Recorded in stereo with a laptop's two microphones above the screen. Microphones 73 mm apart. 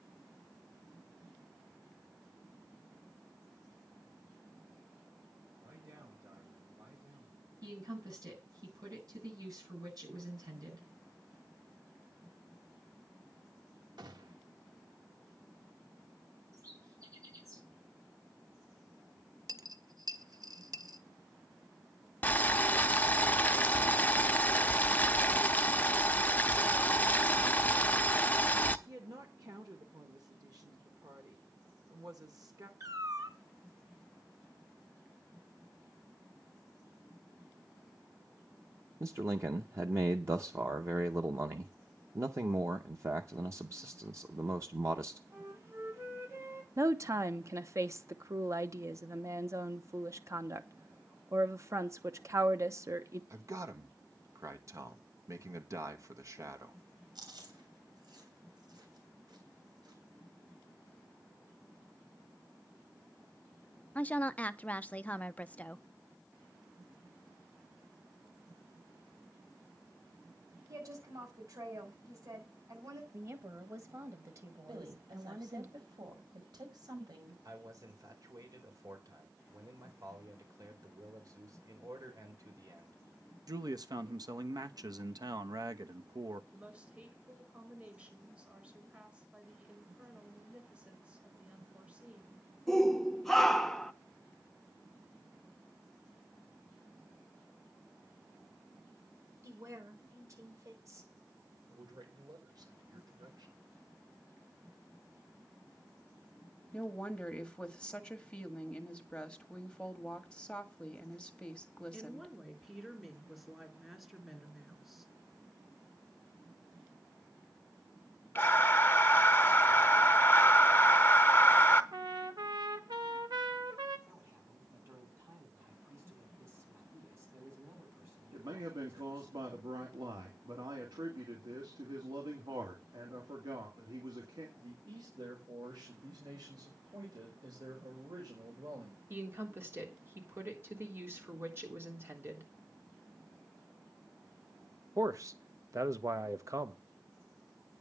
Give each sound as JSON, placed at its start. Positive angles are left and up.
{"t": 5.6, "sound": "a man speaking", "side_deg": -45, "distance_m": 6.5}
{"t": 7.6, "sound": "a woman speaking", "side_deg": -60, "distance_m": 7.0}
{"t": 14.0, "sound": "a gunshot", "side_deg": -75, "distance_m": 1.6}
{"t": 16.5, "sound": "a bird", "side_deg": -50, "distance_m": 4.0}
{"t": 19.5, "sound": "a dropped coin", "side_deg": -55, "distance_m": 0.7}
{"t": 22.2, "sound": "boiling", "side_deg": 25, "distance_m": 0.5}
{"t": 28.9, "sound": "a woman speaking", "side_deg": -55, "distance_m": 1.5}
{"t": 32.8, "sound": "a cat meowing", "side_deg": -55, "distance_m": 1.7}
{"t": 39.0, "sound": "a man speaking", "side_deg": -40, "distance_m": 0.6}
{"t": 45.3, "sound": "a flute", "side_deg": -40, "distance_m": 3.5}
{"t": 46.8, "sound": "a woman speaking", "side_deg": -45, "distance_m": 0.8}
{"t": 53.3, "sound": "a man speaking", "side_deg": -50, "distance_m": 1.7}
{"t": 57.1, "sound": "chewing", "side_deg": -70, "distance_m": 3.0}
{"t": 64.0, "sound": "a woman speaking", "side_deg": 20, "distance_m": 0.7}
{"t": 70.7, "sound": "a woman speaking", "side_deg": -50, "distance_m": 5.5}
{"t": 73.1, "sound": "a woman speaking", "side_deg": -45, "distance_m": 1.7}
{"t": 74.7, "sound": "a woman speaking", "side_deg": -70, "distance_m": 5.5}
{"t": 77.5, "sound": "a man speaking", "side_deg": -50, "distance_m": 4.0}
{"t": 83.5, "sound": "a man speaking", "side_deg": -60, "distance_m": 0.9}
{"t": 86.5, "sound": "a woman speaking", "side_deg": -20, "distance_m": 5.0}
{"t": 92.7, "sound": "a shout", "side_deg": 5, "distance_m": 1.1}
{"t": 99.4, "sound": "a woman speaking", "side_deg": -45, "distance_m": 4.0}
{"t": 101.7, "sound": "a man speaking", "side_deg": -65, "distance_m": 4.5}
{"t": 106.7, "sound": "a woman speaking", "side_deg": 10, "distance_m": 1.9}
{"t": 111.9, "sound": "a woman speaking", "side_deg": -5, "distance_m": 3.0}
{"t": 118.3, "sound": "breathing", "side_deg": 30, "distance_m": 0.8}
{"t": 121.9, "sound": "a trumpet", "side_deg": -75, "distance_m": 1.5}
{"t": 124.1, "sound": "a man speaking", "side_deg": -35, "distance_m": 8.0}
{"t": 128.3, "sound": "a man speaking", "side_deg": -70, "distance_m": 2.5}
{"t": 134.6, "sound": "a man speaking", "side_deg": -70, "distance_m": 4.5}
{"t": 139.1, "sound": "a woman speaking", "side_deg": -35, "distance_m": 3.5}
{"t": 145.0, "sound": "a man speaking", "side_deg": -45, "distance_m": 1.1}